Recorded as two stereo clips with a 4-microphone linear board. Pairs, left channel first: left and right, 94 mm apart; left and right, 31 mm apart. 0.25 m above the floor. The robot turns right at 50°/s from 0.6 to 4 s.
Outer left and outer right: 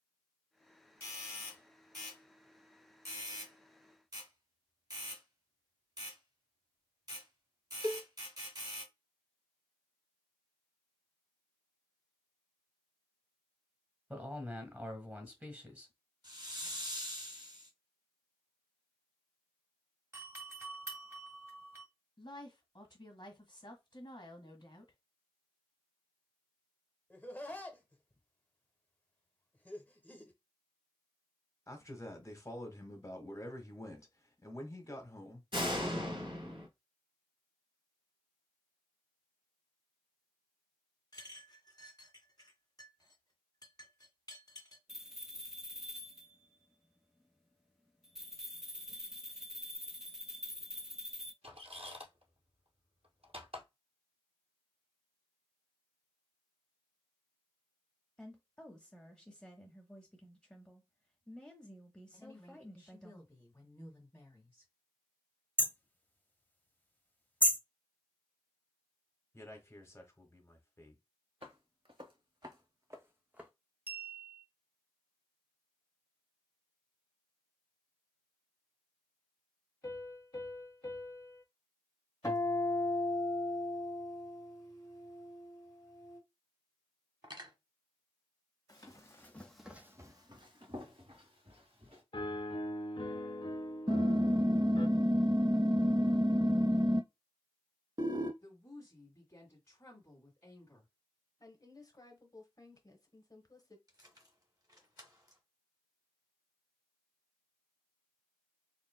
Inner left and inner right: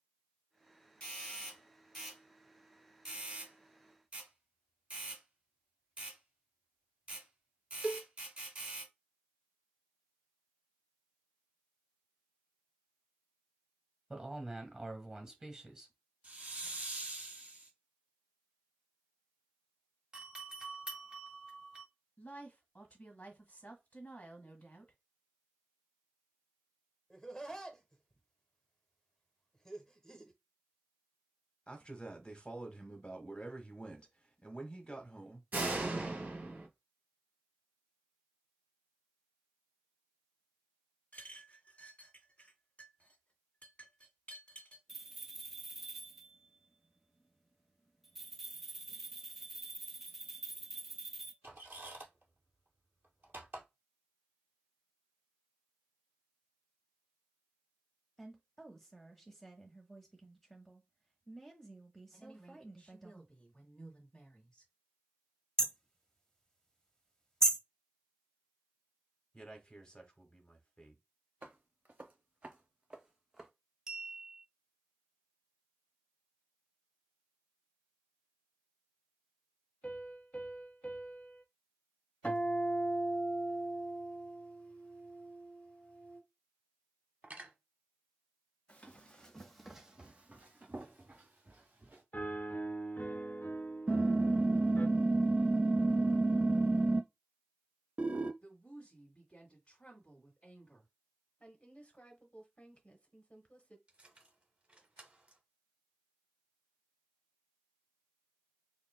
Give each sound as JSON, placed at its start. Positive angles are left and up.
{"t": 1.0, "sound": "a doorbell", "side_deg": 35, "distance_m": 2.5}
{"t": 7.8, "sound": "a cowbell", "side_deg": -45, "distance_m": 0.7}
{"t": 14.1, "sound": "a man speaking", "side_deg": -20, "distance_m": 1.3}
{"t": 16.2, "sound": "a hiss", "side_deg": -50, "distance_m": 2.5}
{"t": 20.1, "sound": "a doorbell", "side_deg": -30, "distance_m": 1.5}
{"t": 22.2, "sound": "a woman speaking", "side_deg": 55, "distance_m": 1.6}
{"t": 27.1, "sound": "laughter", "side_deg": 15, "distance_m": 1.0}
{"t": 31.7, "sound": "a man speaking", "side_deg": 35, "distance_m": 1.3}
{"t": 35.5, "sound": "a door slam", "side_deg": -60, "distance_m": 1.8}
{"t": 41.1, "sound": "a clink", "side_deg": 45, "distance_m": 1.7}
{"t": 44.9, "sound": "a bell", "side_deg": -5, "distance_m": 0.7}
{"t": 51.4, "sound": "a squeak", "side_deg": -85, "distance_m": 2.0}
{"t": 58.2, "sound": "a woman speaking", "side_deg": 10, "distance_m": 0.9}
{"t": 62.1, "sound": "a woman speaking", "side_deg": 20, "distance_m": 1.8}
{"t": 65.6, "sound": "hammering", "side_deg": 15, "distance_m": 0.8}
{"t": 69.3, "sound": "a man speaking", "side_deg": 30, "distance_m": 1.3}
{"t": 71.4, "sound": "footsteps", "side_deg": -75, "distance_m": 1.2}
{"t": 73.9, "sound": "a clink", "side_deg": -15, "distance_m": 0.8}
{"t": 79.8, "sound": "a piano", "side_deg": 40, "distance_m": 1.2}
{"t": 82.2, "sound": "a guitar", "side_deg": 35, "distance_m": 2.5}
{"t": 87.2, "sound": "cutlery clinking", "side_deg": -55, "distance_m": 1.1}
{"t": 88.7, "sound": "running footsteps", "side_deg": 40, "distance_m": 1.3}
{"t": 92.1, "sound": "a piano", "side_deg": 70, "distance_m": 0.5}
{"t": 93.9, "sound": "typing on a keyboard", "side_deg": -50, "distance_m": 0.7}
{"t": 98.4, "sound": "a woman speaking", "side_deg": 30, "distance_m": 2.0}
{"t": 101.4, "sound": "a woman speaking", "side_deg": 40, "distance_m": 1.2}
{"t": 103.9, "sound": "keys jangling", "side_deg": -40, "distance_m": 1.2}